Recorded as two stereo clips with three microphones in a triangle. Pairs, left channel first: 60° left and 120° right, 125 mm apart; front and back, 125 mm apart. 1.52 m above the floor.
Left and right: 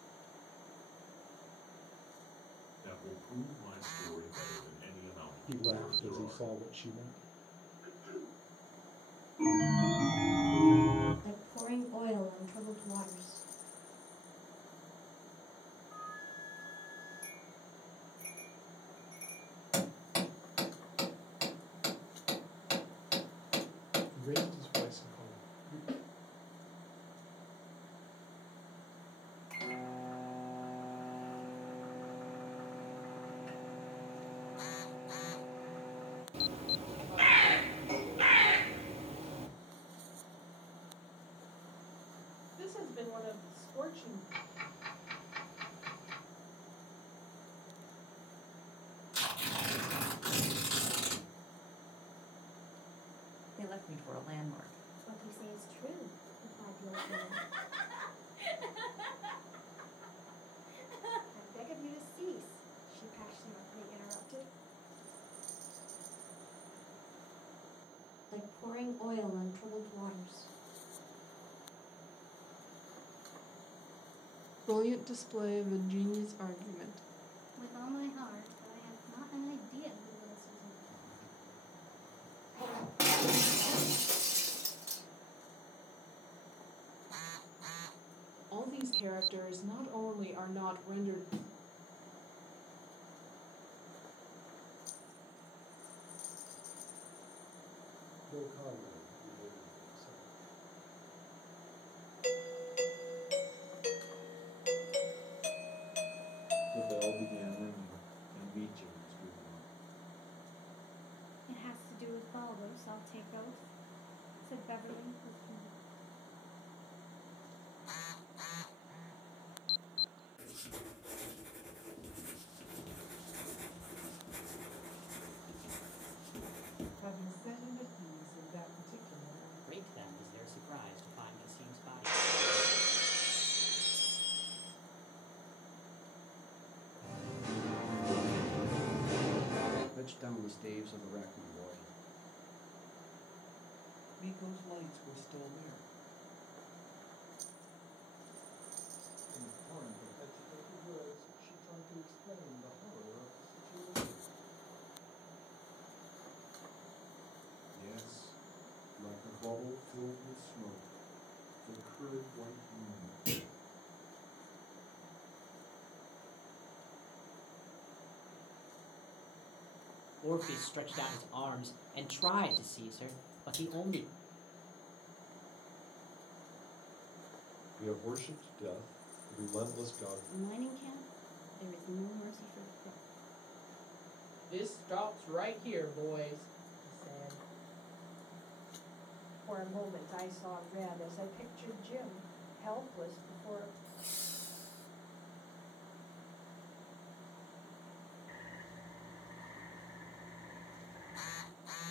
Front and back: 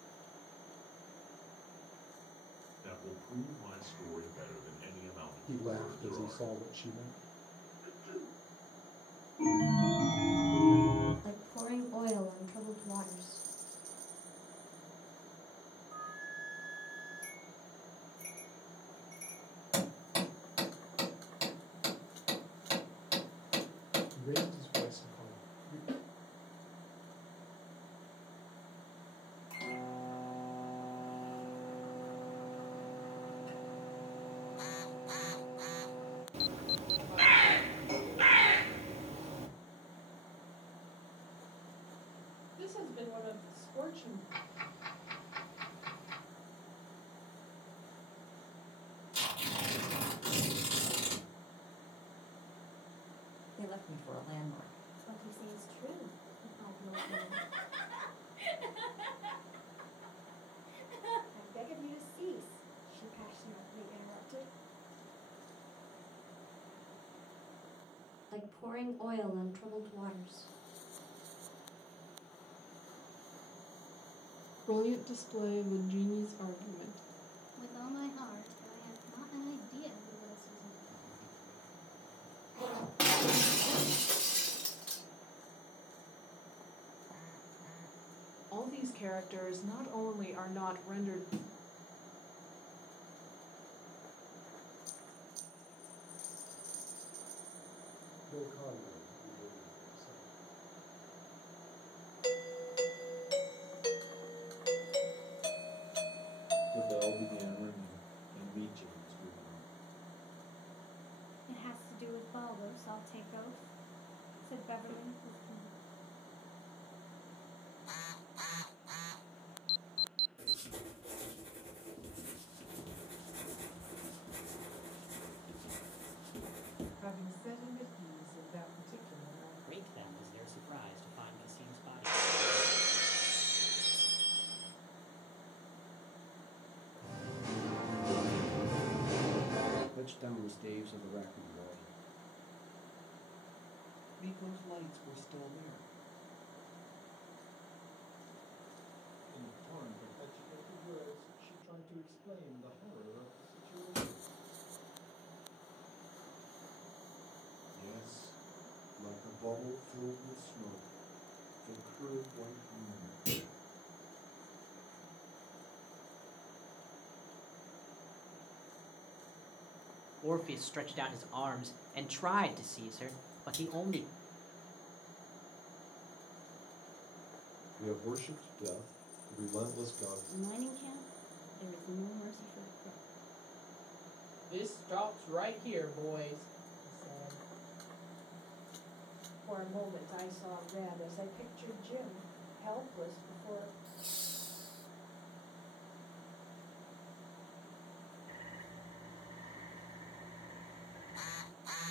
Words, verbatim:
That will prove my story better than any amount. He laughed as he saw what she meant. Like pouring oil on troubled waters. He raised his voice and called. This has been one of scorching. They left me for a landmark. What you say is true. I beg of you to cease, she passionately interrupted. Like pouring oil on troubled waters. Brilliant display of a genius argument. With all my heart, but I have not an idea who else is in it. All these characters not only are not rendered Bill Conway. The bell began ringing, and V J was moving on. It has to do with ballers, I'll take oath, said Beverly with Having settled at ease in that particular night. Great then was their surprise to find Kasim's body. Touched down the staves of the raccoon water. Miko's lights were still there. In the torrent of agitated words, she tried to explain the horror of the situation. Yes, like a bubble filled with smoke, the curd white moon. Orpheus stretched out his arms and tried to seize her, but he only... We have worshipped death, the relentless god. In mining camp, there is no mercy for the crook. This stops right here, boys, he said. For a moment I saw red as I pictured Jim, helpless before...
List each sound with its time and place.
2.8 s a man speaking: 125° left, 1.3 m
5.5 s a man speaking: 130° right, 0.8 m
7.8 s throat clearing: 165° left, 2.5 m
9.4 s a chime: 25° right, 0.6 m
11.2 s a woman speaking: 45° left, 1.2 m
15.9 s a flute: 175° left, 1.7 m
17.2 s a bell: 30° left, 1.4 m
19.7 s hammering: 145° left, 2.5 m
24.1 s a man speaking: 55° right, 1.0 m
25.9 s a snare drum: 155° left, 3 m
29.5 s a microwave: 25° right, 0.9 m
36.3 s a bird: 155° right, 0.5 m
42.6 s a woman speaking: 155° left, 2.5 m
44.3 s ticking: 30° right, 1.4 m
49.1 s tearing paper: 145° left, 3 m
53.6 s a woman speaking: 40° right, 0.8 m
55.0 s a woman speaking: 150° left, 2 m
56.9 s laughter: 175° left, 1.9 m
61.3 s a woman speaking: 155° left, 1.2 m
68.3 s a woman speaking: 115° left, 1.1 m
74.7 s a woman speaking: 30° right, 0.5 m
77.6 s a woman speaking: 45° right, 0.8 m
80.9 s a zipper: 135° left, 2 m
83.0 s breaking glass: 75° right, 1.0 m
88.5 s a woman speaking: 80° right, 0.7 m
91.3 s a snare drum: 160° left, 2.0 m
98.3 s a man speaking: 60° right, 0.9 m
102.2 s a doorbell: 55° left, 0.6 m
106.7 s a man speaking: 160° left, 2.5 m
111.5 s a woman speaking: 35° left, 0.7 m
114.9 s a snare drum: 150° left, 2 m
120.4 s writing: 150° left, 1.3 m
127.0 s a woman speaking: 100° left, 1.1 m
129.7 s a man speaking: 155° right, 0.7 m
132.0 s breaking glass: 145° right, 0.6 m
137.0 s singing: 150° right, 1.3 m
139.9 s a man speaking: 155° left, 0.8 m
144.2 s a woman speaking: 30° left, 0.7 m
149.3 s a man speaking: 160° left, 3 m
153.9 s a door slam: straight behind, 1.8 m
157.8 s a man speaking: 170° left, 2.5 m
163.2 s a clunk: 160° left, 2.5 m
170.2 s a man speaking: 95° left, 0.6 m
173.1 s a crack: 175° left, 2.5 m
177.8 s a man speaking: 160° left, 1.7 m
180.3 s a woman speaking: 35° left, 0.5 m
184.5 s a woman speaking: 150° left, 2 m
189.5 s a woman speaking: 145° left, 2.5 m
193.8 s laughter: 130° left, 0.7 m
198.3 s a bird: 165° left, 3 m